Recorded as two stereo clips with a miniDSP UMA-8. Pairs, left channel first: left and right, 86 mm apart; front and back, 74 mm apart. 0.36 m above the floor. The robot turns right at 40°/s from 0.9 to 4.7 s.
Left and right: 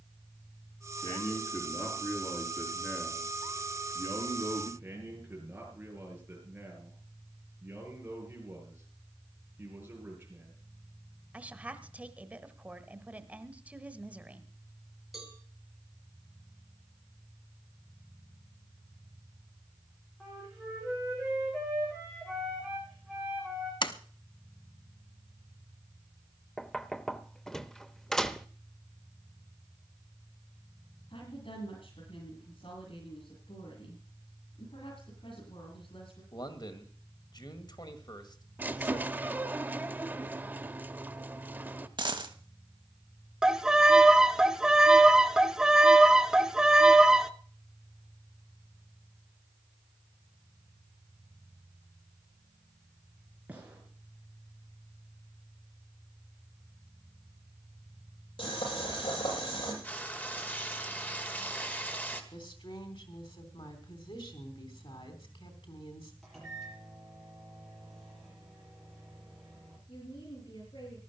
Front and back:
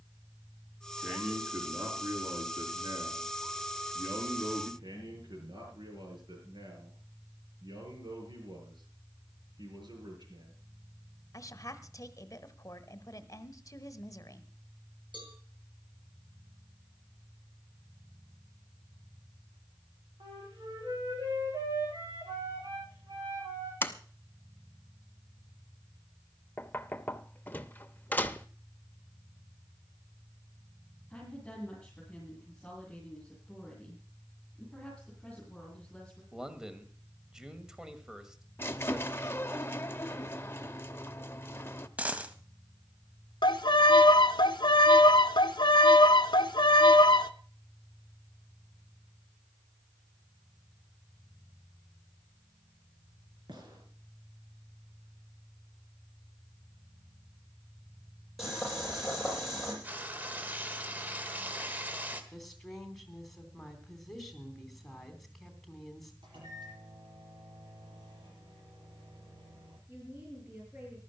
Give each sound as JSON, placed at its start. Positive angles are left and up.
{"t": 1.0, "sound": "a man speaking", "azimuth_deg": 90, "distance_m": 5.0}
{"t": 4.8, "sound": "a man speaking", "azimuth_deg": -160, "distance_m": 6.5}
{"t": 11.3, "sound": "a woman speaking", "azimuth_deg": -20, "distance_m": 1.1}
{"t": 15.1, "sound": "a cowbell", "azimuth_deg": 180, "distance_m": 3.0}
{"t": 20.2, "sound": "a flute", "azimuth_deg": 175, "distance_m": 9.5}
{"t": 23.8, "sound": "a sliding door", "azimuth_deg": 60, "distance_m": 0.8}
{"t": 26.6, "sound": "knocking", "azimuth_deg": 15, "distance_m": 0.6}
{"t": 31.1, "sound": "a woman speaking", "azimuth_deg": 80, "distance_m": 8.0}
{"t": 36.3, "sound": "a man speaking", "azimuth_deg": 100, "distance_m": 1.5}
{"t": 38.6, "sound": "a squeak", "azimuth_deg": -35, "distance_m": 0.7}
{"t": 42.0, "sound": "a dropped coin", "azimuth_deg": -110, "distance_m": 1.0}
{"t": 43.4, "sound": "a violin", "azimuth_deg": -5, "distance_m": 0.6}
{"t": 53.5, "sound": "a gunshot", "azimuth_deg": -165, "distance_m": 5.0}
{"t": 58.4, "sound": "boiling", "azimuth_deg": 90, "distance_m": 9.0}
{"t": 59.8, "sound": "frying", "azimuth_deg": 140, "distance_m": 1.5}
{"t": 62.3, "sound": "a woman speaking", "azimuth_deg": 85, "distance_m": 3.5}
{"t": 66.2, "sound": "a microwave", "azimuth_deg": 175, "distance_m": 7.5}
{"t": 69.9, "sound": "a woman speaking", "azimuth_deg": 115, "distance_m": 7.5}